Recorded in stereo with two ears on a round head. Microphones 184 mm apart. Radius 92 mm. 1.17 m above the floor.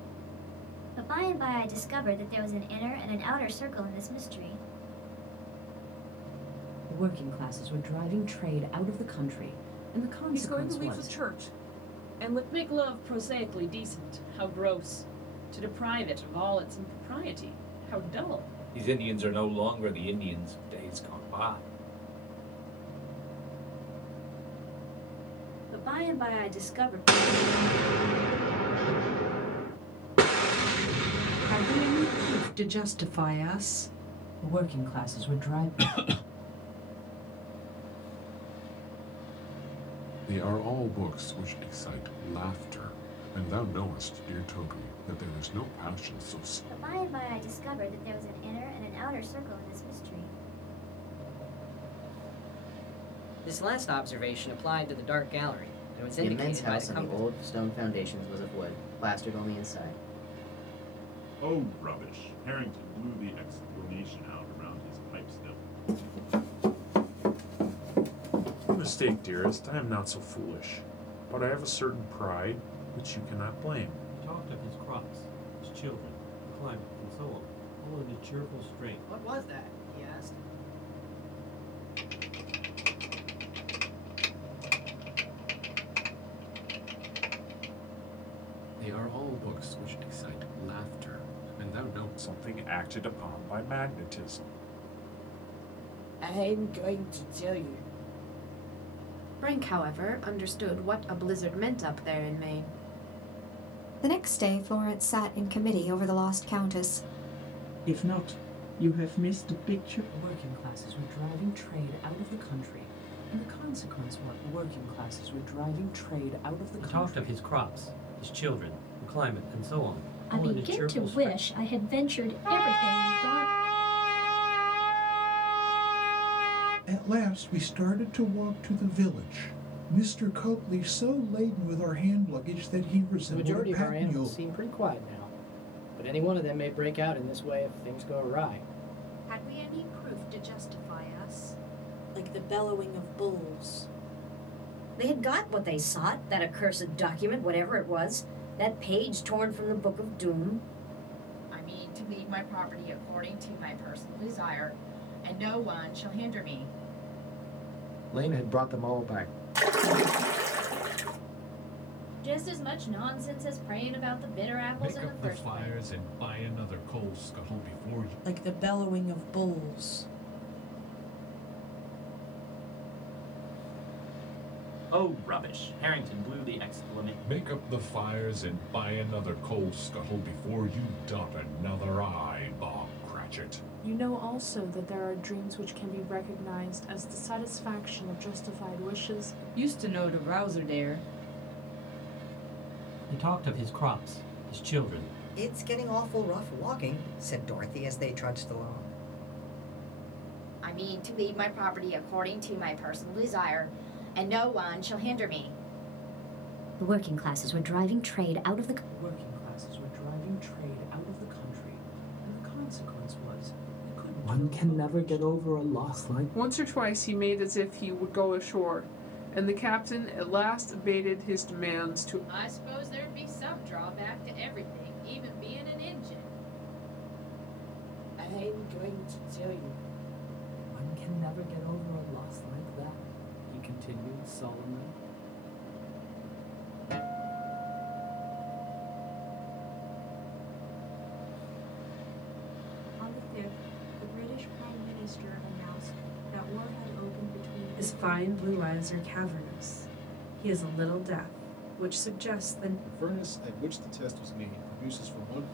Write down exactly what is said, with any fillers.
But by and by I discovered that there was an inner and an outer circle in this mystery. The working classes were driving trade out of the country, and the consequence was... He's going to leave was... the church. And let make love prosaically decent. How gross. To deprive it of all its impropriety. How dull. These Indians are no longer the Indians of days gone by. But by and by I discovered... Are there any proof to justify us? The working classes were driving... They are all books which excite laughter, and thou knowest, dear token, that there is no passion so small. But by and by I discovered that there was an inner and an outer circle in this mystery. This last observation applied to the Dark Gallery, and was indicated by the immense house on the old stone foundations was of wood, plastered on the inside. Oh, rubbish. Harrington blew the explanation out around his pipe stem. Mistake, dearest. I am not so foolish. But I have a certain pride which you cannot blame. He talked of his crops, his children, the climate, and so on, all in a cheerful strain. What was that? He asked. They are all books which excite laughter, and thou knowest something acted upon by magnetism. I'm going to tell you. Frank, however, understood what a blizzard meant up there in Maine. The next day, Florence sat in committee over the lost countess. If not, you have missed the picture. The working classes were driving trade out of the country, and the consequence was the working classes were driving trade out of the country. He talked of his crops, his children, the climate, and so on. I begin to wish I had ventured everything and gone. At last, we started to walk to the village. Mister Coakley so laden with our hand luggage that he resembled a pack mule. The majority of our animals seem pretty quiet now, but any one of them may break out in this way if things go awry. Had we any proof to justify us? Like the bellowing of bulls. They had got what they sought, that accursed document, whatever it was, that page torn from the Book of Doom. I mean, to leave my property according to my personal desire, and no one shall hinder me. Lane had brought them all back. Just as much nonsense as praying about the bitter apples in the first place. Make up the fires and buy another coal scuttle before you... Like the bellowing of bulls. Oh, rubbish. Harrington blew the exclamation. Make up the fires and buy another coal scuttle before you dot another I, Bob Cratchit. You know also that there are dreams which can be recognized as the satisfaction of justified wishes. Used to know the Rouser there. He talked of his crops, his children. It's getting awful rough walking, said Dorothy as they trudged along. I mean to leave my property according to my personal desire, and no one shall hinder me. The working classes were driving trade out of the... The working classes were driving trade out of the country, and the consequence was... One can never get over a loss like... Once or twice he made as if he would go ashore, and the captain at last abated his demands to... I suppose there'd be some drawback to everything, even being an engine. I'm going to tell you. One can never get over a loss like that, he continued solemnly. On the fifth, the British Prime Minister announced that war had opened between... His fine blue eyes are cavernous. He is a little deaf, which suggests that... The furnace at which the test was made produces from one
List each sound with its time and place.
1.0 s a woman speaking: 80° right, 0.9 m
6.9 s a woman speaking: 35° right (ahead or behind), 0.5 m
10.3 s a woman speaking: 10° right (ahead or behind), 0.6 m
12.5 s a woman speaking: 40° right (ahead or behind), 0.6 m
18.7 s a man speaking: 30° right (ahead or behind), 1.0 m
25.7 s a woman speaking: 50° right (ahead or behind), 1.1 m
27.1 s an explosion: 70° right (ahead or behind), 0.9 m
31.5 s a woman speaking: 50° right (ahead or behind), 1.0 m
34.4 s a woman speaking: 15° left (ahead or behind), 1.2 m
35.8 s a cough: 10° left (ahead or behind), 1.3 m
40.3 s a man speaking: 15° left (ahead or behind), 0.5 m
46.7 s a woman speaking: 10° right (ahead or behind), 1.0 m
53.5 s a man speaking: 65° left (ahead or behind), 0.6 m
56.2 s a man speaking: 15° left (ahead or behind), 0.8 m
61.4 s a man speaking: 55° right (ahead or behind), 1.5 m
65.9 s running footsteps: 35° left (ahead or behind), 1.4 m; by 69.6 s 35° right (ahead or behind), 1.7 m
68.7 s a man speaking: 15° left (ahead or behind), 0.6 m
74.1 s a man speaking: 30° right (ahead or behind), 1.3 m
79.1 s a man speaking: 70° right (ahead or behind), 1.2 m
82.0 s typing on a keyboard: 10° left (ahead or behind), 1.0 m
88.8 s a man speaking: 60° right (ahead or behind), 0.8 m
92.2 s a man speaking: 5° left (ahead or behind), 0.7 m
96.2 s a man speaking: 5° right (ahead or behind), 0.6 m
99.4 s a woman speaking: 60° right (ahead or behind), 1.0 m
104.0 s a woman speaking: 20° left (ahead or behind), 0.5 m
107.9 s a woman speaking: 15° left (ahead or behind), 1.3 m
110.1 s a woman speaking: 50° right (ahead or behind), 1.4 m
114.4 s a woman speaking: 20° left (ahead or behind), 0.5 m
116.8 s a man speaking: 65° right (ahead or behind), 1.0 m
120.3 s a woman speaking: 50° left (ahead or behind), 1.1 m
122.5 s a trumpet: 10° left (ahead or behind), 1.3 m
126.9 s a man speaking: 45° right (ahead or behind), 0.6 m
133.3 s a man speaking: 30° left (ahead or behind), 0.6 m
139.3 s a woman speaking: 55° right (ahead or behind), 1.2 m
142.2 s a woman speaking: 30° left (ahead or behind), 0.7 m
145.0 s a woman speaking: 45° right (ahead or behind), 1.0 m
151.5 s a woman speaking: 55° right (ahead or behind), 1.5 m
158.1 s a man speaking: 5° left (ahead or behind), 0.8 m
159.6 s a splash: 15° right (ahead or behind), 0.6 m
162.2 s a woman speaking: 30° right (ahead or behind), 0.9 m
164.8 s a man speaking: 50° right (ahead or behind), 1.4 m
168.2 s a woman speaking: 40° left (ahead or behind), 0.8 m
174.9 s a man speaking: 70° right (ahead or behind), 0.9 m
177.2 s a man speaking: 20° right (ahead or behind), 1.0 m
183.8 s a woman speaking: 10° right (ahead or behind), 0.6 m
189.6 s a woman speaking: 65° right (ahead or behind), 0.5 m
193.1 s a man speaking: 35° right (ahead or behind), 1.2 m
195.4 s a man speaking: 50° left (ahead or behind), 0.8 m
200.6 s a woman speaking: 55° right (ahead or behind), 1.0 m
206.8 s a woman speaking: 55° right (ahead or behind), 0.6 m
208.9 s a woman speaking: 60° right (ahead or behind), 0.8 m
214.2 s a man speaking: 20° left (ahead or behind), 0.5 m
216.3 s a woman speaking: 10° left (ahead or behind), 0.6 m
222.3 s a woman speaking: 45° right (ahead or behind), 1.1 m
228.2 s a man speaking: 65° right (ahead or behind), 1.2 m
230.7 s a man speaking: 40° right (ahead or behind), 1.0 m
236.9 s a guitar: 40° right (ahead or behind), 1.4 m
243.0 s a woman speaking: 60° right (ahead or behind), 1.4 m
247.8 s a woman speaking: 55° right (ahead or behind), 1.0 m
252.8 s a man speaking: 40° right (ahead or behind), 0.8 m